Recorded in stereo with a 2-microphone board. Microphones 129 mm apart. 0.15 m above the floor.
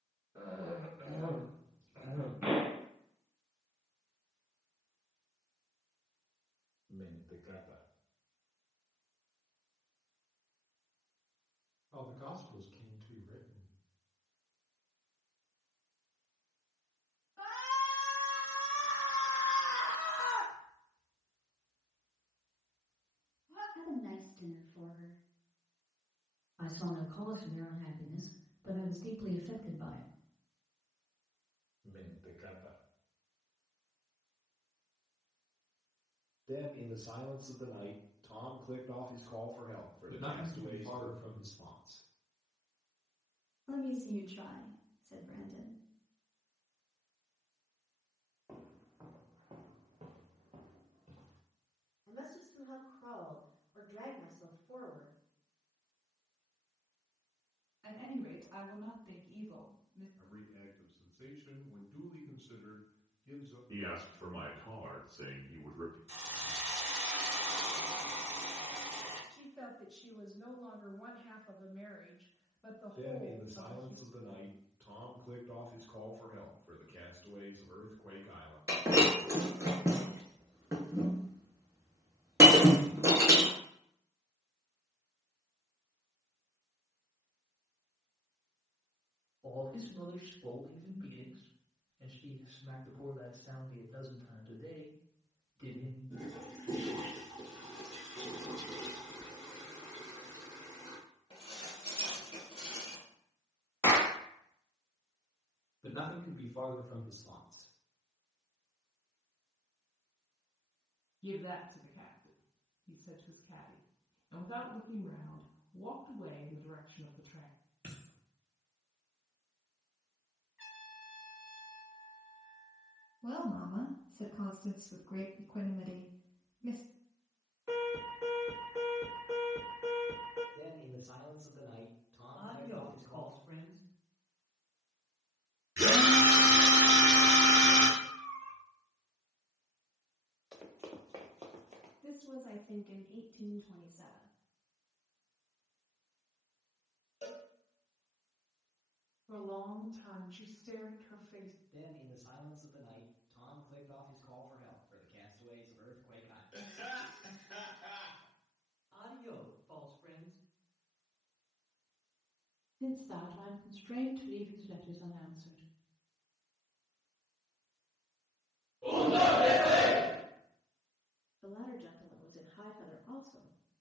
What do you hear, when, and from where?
0.3 s a cough: 20° right (ahead or behind), 1.6 m
2.4 s a pop: 15° right (ahead or behind), 1.2 m
6.9 s a man speaking: 30° right (ahead or behind), 1.2 m
11.9 s a man speaking: 5° right (ahead or behind), 1.6 m
17.4 s a shout: 20° left (ahead or behind), 1.2 m
23.8 s a woman speaking: 35° right (ahead or behind), 1.9 m
26.6 s a woman speaking: 25° right (ahead or behind), 1.7 m
31.8 s a man speaking: 10° right (ahead or behind), 1.2 m
36.5 s a man speaking: 40° right (ahead or behind), 1.5 m
40.1 s a man speaking: 25° left (ahead or behind), 1.5 m
43.7 s a woman speaking: 5° right (ahead or behind), 1.4 m
48.5 s footsteps: 10° right (ahead or behind), 1.0 m; by 51.4 s 65° right (ahead or behind), 1.1 m
52.1 s a woman speaking: 30° left (ahead or behind), 1.3 m
57.8 s a woman speaking: 25° right (ahead or behind), 1.8 m
60.2 s a man speaking: 10° right (ahead or behind), 1.7 m
63.7 s a man speaking: 35° right (ahead or behind), 1.4 m
66.1 s a hiss: 10° left (ahead or behind), 1.7 m
69.3 s a woman speaking: centre (ahead or behind), 1.0 m
73.0 s a man speaking: 15° right (ahead or behind), 1.3 m
78.7 s breaking glass: 20° right (ahead or behind), 0.6 m
89.4 s a man speaking: 35° right (ahead or behind), 1.8 m
96.1 s a toilet flushing: 30° right (ahead or behind), 1.5 m
101.3 s dishes clattering: 40° left (ahead or behind), 1.0 m
103.8 s a clap: 20° left (ahead or behind), 0.8 m
105.8 s a man speaking: 30° left (ahead or behind), 1.2 m
111.2 s a woman speaking: 35° left (ahead or behind), 1.5 m
117.8 s a dropped coin: 20° right (ahead or behind), 0.7 m
120.6 s a trumpet: 10° right (ahead or behind), 1.6 m
123.2 s a woman speaking: 35° left (ahead or behind), 1.7 m
127.7 s an alarm: 20° right (ahead or behind), 1.5 m
130.5 s a man speaking: 10° right (ahead or behind), 1.3 m
132.3 s a man speaking: 20° right (ahead or behind), 1.4 m
135.8 s a drill: 20° right (ahead or behind), 1.4 m
138.0 s a cat meowing: 65° right (ahead or behind), 1.4 m
140.5 s running footsteps: centre (ahead or behind), 0.9 m; by 141.9 s 80° right, 0.9 m
142.0 s a woman speaking: 10° right (ahead or behind), 1.1 m
147.2 s a cowbell: 70° left (ahead or behind), 1.0 m
149.3 s a woman speaking: centre (ahead or behind), 1.3 m
151.7 s a man speaking: 10° left (ahead or behind), 1.4 m
156.5 s laughter: 10° right (ahead or behind), 1.3 m
158.9 s a man speaking: 5° right (ahead or behind), 1.5 m
162.8 s a woman speaking: 35° right (ahead or behind), 1.7 m
168.8 s a shout: 5° right (ahead or behind), 1.4 m
171.4 s a woman speaking: 10° left (ahead or behind), 1.5 m